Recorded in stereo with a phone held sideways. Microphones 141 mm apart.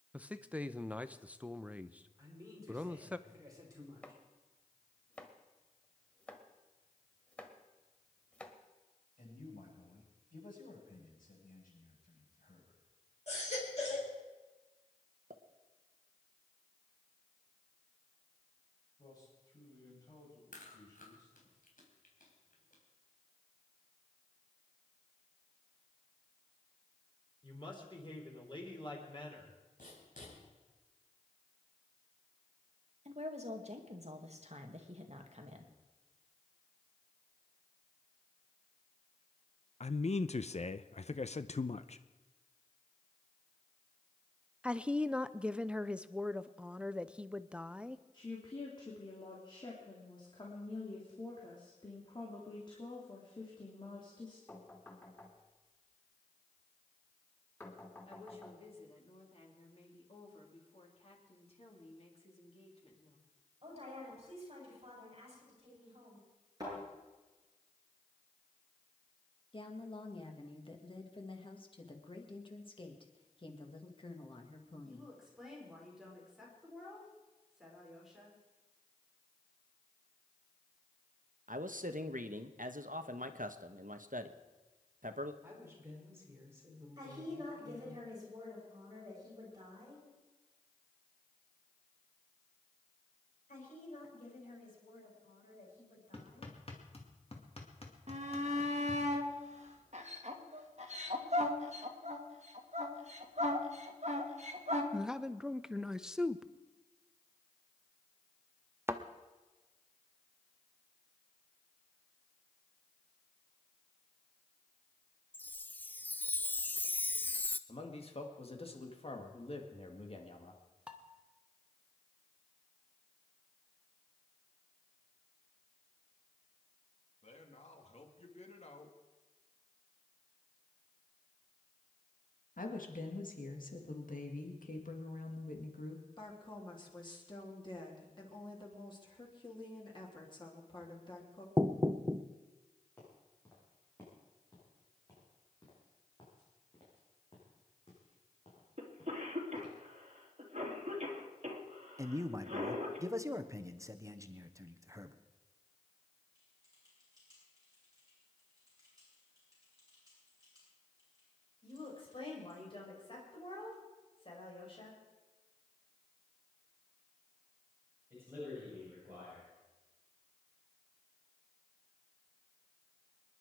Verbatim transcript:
For six days and nights the storm raged. I mean to but on the seventh. I think I said too much. And you, my boy, give us your opinion, said the engineer, turning to Herbert. Was truly intelligent species. You must behave in a ladylike manner. And where was old Jenkins all this time that he had not come in? I mean to say, I think I said too much. Had he not given her his word of honor that he would die? She appeared to be a large ship and was coming nearly athwart us, being probably twelve or fifteen miles distant. I wish our visit at Northanger may be over before Captain Tilney makes his engagement known. Oh, Diana, please find your father and ask him to take me home. Down the long avenue that led from the house to the great entrance gate came the little colonel on her pony. You will explain why you don't accept the world? Said Alyosha. I was sitting reading, as is often my custom, in my study. Pepper... I wish Ben was here, said little... Had he not given her his word of honor that he would die? Had he not given her his word of honor that he would die? You haven't drunk your nice soup. Among these folk was a dissolute farmer who lived near Muganyama. Then I'll help you get it out. I wish Ben was here, said little Davy, capering around the Whitney group. Barcomas was stone dead, and only the most Herculean efforts on the part of Darko. And you, my boy, give us your opinion, said the engineer, turning to Herbert. You will explain why you don't accept the world? Said Alyosha. It's liberty we require.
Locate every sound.
0.1 s a man speaking: 10° right (ahead or behind), 0.7 m
2.2 s a man speaking: 25° right (ahead or behind), 5 m
4.0 s chopping: 10° left (ahead or behind), 1.5 m
9.2 s a man speaking: 90° left, 9 m
13.3 s a baby crying: 55° left (ahead or behind), 4.5 m
15.3 s a pop: 75° right (ahead or behind), 1.3 m
19.0 s a man speaking: 25° left (ahead or behind), 7 m
20.5 s chewing: 75° left (ahead or behind), 3.5 m
27.4 s a woman speaking: 35° left (ahead or behind), 3.5 m
29.8 s writing: 70° left (ahead or behind), 6.5 m
33.0 s a woman speaking: 50° right (ahead or behind), 1.9 m
39.8 s a man speaking: 50° left (ahead or behind), 0.6 m
44.6 s a woman speaking: 10° right (ahead or behind), 0.6 m
48.1 s a woman speaking: 35° left (ahead or behind), 2.5 m
54.5 s knocking: 15° left (ahead or behind), 3 m
58.1 s a woman speaking: 45° left (ahead or behind), 3.5 m
63.6 s a woman speaking: 45° right (ahead or behind), 8 m
66.6 s a thud: 25° right (ahead or behind), 9 m
69.5 s a woman speaking: 40° left (ahead or behind), 2.0 m
74.8 s a woman speaking: 5° right (ahead or behind), 5.5 m
81.5 s a man speaking: 70° right (ahead or behind), 1.0 m
85.4 s a woman speaking: 20° right (ahead or behind), 5 m
87.0 s a woman speaking: 30° right (ahead or behind), 8 m
93.5 s a woman speaking: 70° left (ahead or behind), 7 m
96.1 s hammering: 45° left (ahead or behind), 2.5 m
98.1 s a shout: 50° right (ahead or behind), 2.5 m
104.9 s a man speaking: 5° right (ahead or behind), 0.7 m
108.9 s a thud: 20° right (ahead or behind), 0.8 m
115.3 s a chime: 10° left (ahead or behind), 0.6 m
117.7 s a man speaking: 45° left (ahead or behind), 2 m
120.9 s dishes clattering: 10° right (ahead or behind), 1.3 m
127.2 s a man speaking: 50° left (ahead or behind), 2 m
132.6 s a woman speaking: 75° left (ahead or behind), 2 m
136.2 s a woman speaking: 35° left (ahead or behind), 3 m
141.6 s knocking: 20° right (ahead or behind), 0.8 m
143.0 s footsteps: 15° left (ahead or behind), 9 m; by 149.8 s 65° left (ahead or behind), 5.5 m
148.8 s a cough: 55° right (ahead or behind), 3 m
152.0 s a man speaking: 20° right (ahead or behind), 1.0 m
156.3 s typing on a keyboard: 25° right (ahead or behind), 8 m
161.6 s a woman speaking: 40° left (ahead or behind), 5.5 m
168.1 s a man speaking: 15° right (ahead or behind), 8 m